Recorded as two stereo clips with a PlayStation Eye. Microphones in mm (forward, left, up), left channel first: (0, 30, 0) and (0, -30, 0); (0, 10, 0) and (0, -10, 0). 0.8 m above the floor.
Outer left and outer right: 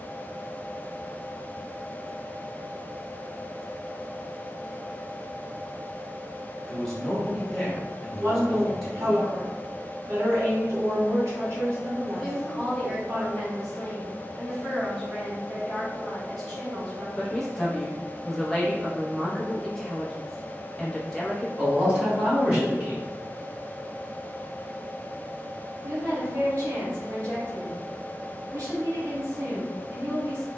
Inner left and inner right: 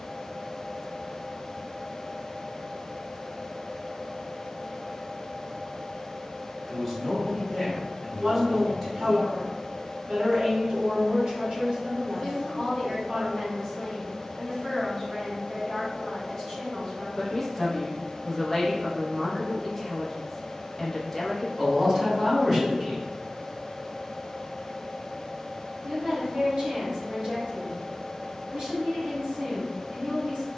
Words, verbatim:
There was nobody there. One will however, better aimed or more treacherous than the rest. Soon all the earth-bottom men were slain, and the furrows ran their dark blood as channels run. But Miss W was a lady of remarkable intelligence and of delicate... A lost half hour, said the king. You have had a fair chance and rejected it. We shall meet again soon, and you will be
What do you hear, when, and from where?
6.7 s a man speaking: 5° left (ahead or behind), 1.0 m
8.2 s a woman speaking: 50° right (ahead or behind), 1.9 m
12.2 s a woman speaking: centre (ahead or behind), 1.4 m
17.2 s a woman speaking: 10° left (ahead or behind), 0.6 m
21.6 s a man speaking: 15° right (ahead or behind), 1.6 m
25.8 s a woman speaking: 55° right (ahead or behind), 2.0 m